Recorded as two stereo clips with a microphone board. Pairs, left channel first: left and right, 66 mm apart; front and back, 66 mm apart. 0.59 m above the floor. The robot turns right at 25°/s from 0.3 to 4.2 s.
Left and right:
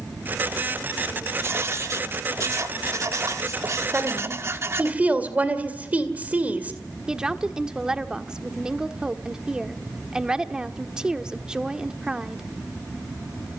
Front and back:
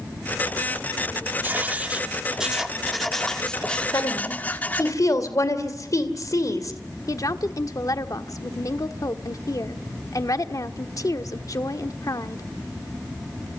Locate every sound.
1.4 s writing: 125° right, 1.3 m; by 4.9 s 55° right, 1.3 m
3.9 s a woman speaking: 30° right, 2.5 m; by 6.8 s 25° right, 2.5 m
7.1 s a woman speaking: 15° right, 1.1 m